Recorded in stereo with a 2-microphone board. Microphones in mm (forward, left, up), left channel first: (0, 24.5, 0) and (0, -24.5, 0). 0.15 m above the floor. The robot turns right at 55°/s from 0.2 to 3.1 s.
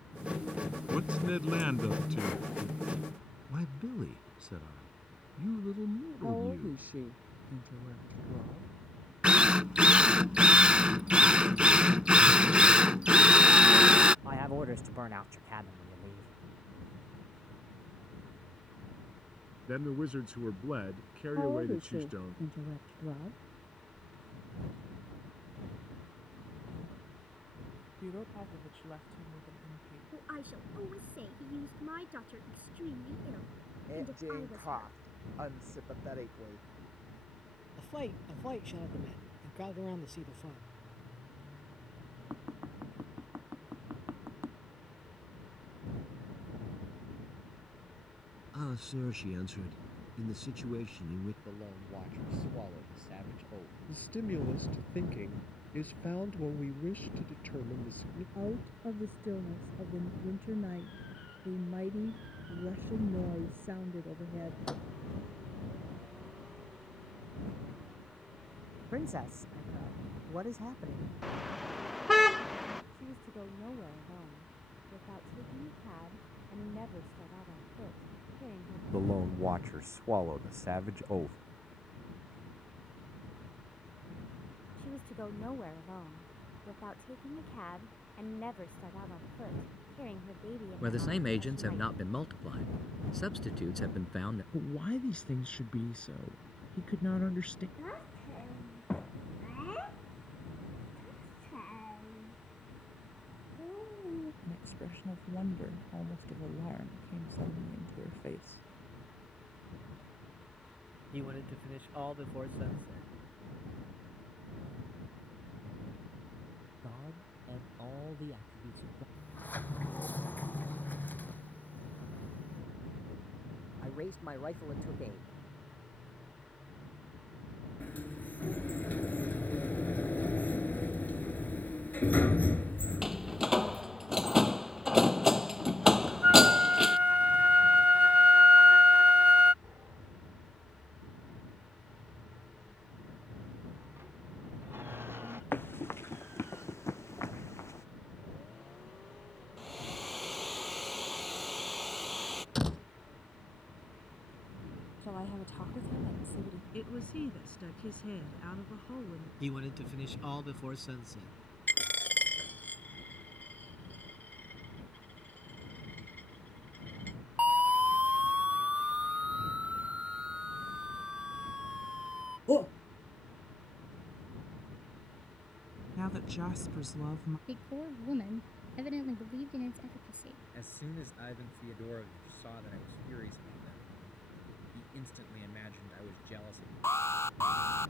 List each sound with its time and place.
0.9 s a man speaking: 25° right (ahead or behind); by 2.4 s 10° right (ahead or behind)
3.5 s a man speaking: 25° right (ahead or behind)
6.2 s a woman speaking: 35° right (ahead or behind)
9.2 s a drill: 25° right (ahead or behind)
14.2 s a man speaking: 80° right
19.7 s a man speaking: 25° right (ahead or behind)
21.4 s a woman speaking: 20° right (ahead or behind)
28.0 s a woman speaking: 10° left (ahead or behind)
30.1 s a woman speaking: 35° right (ahead or behind)
33.9 s a woman speaking: 75° right (ahead or behind)
37.8 s a man speaking: 10° left (ahead or behind)
42.3 s tapping: 65° right (ahead or behind)
48.5 s a man speaking: 10° right (ahead or behind)
51.5 s a man speaking: 20° right (ahead or behind)
53.9 s a man speaking: 35° left (ahead or behind)
58.4 s a woman speaking: 50° right (ahead or behind)
64.7 s a microwave: 15° left (ahead or behind)
68.9 s a man speaking: 65° right (ahead or behind)
71.2 s a car horn: centre (ahead or behind)
72.9 s a woman speaking: 10° left (ahead or behind)
78.9 s a man speaking: 75° right (ahead or behind)
84.8 s a woman speaking: 30° left (ahead or behind)
90.8 s a man speaking: 5° left (ahead or behind)
94.5 s a man speaking: 25° left (ahead or behind)
97.8 s a child speaking: 20° left (ahead or behind)
104.4 s a woman speaking: 55° left (ahead or behind)
111.1 s a man speaking: 30° right (ahead or behind)
116.8 s a man speaking: 60° right (ahead or behind)
119.2 s a sliding door: 40° left (ahead or behind)
123.8 s a man speaking: 35° left (ahead or behind)
127.8 s a sliding door: 40° left (ahead or behind)
133.0 s a door slam: 10° right (ahead or behind)
136.2 s a flute: 30° right (ahead or behind)
139.6 s a sliding door: 55° right (ahead or behind)
145.5 s running footsteps: 50° left (ahead or behind); by 147.8 s 80° left
149.6 s a hair dryer: centre (ahead or behind)
152.6 s a door slam: 10° left (ahead or behind)
155.0 s a woman speaking: 40° left (ahead or behind)
156.7 s a woman speaking: 30° left (ahead or behind)
159.4 s a man speaking: centre (ahead or behind)
161.7 s a dropped coin: 40° left (ahead or behind)
167.4 s a siren: 35° right (ahead or behind); by 172.4 s 10° right (ahead or behind)
172.5 s a shout: 60° left (ahead or behind)
176.0 s a woman speaking: 5° right (ahead or behind)
177.5 s a woman speaking: 30° right (ahead or behind)
180.5 s a man speaking: 50° left (ahead or behind)
186.8 s an alarm: 70° left (ahead or behind)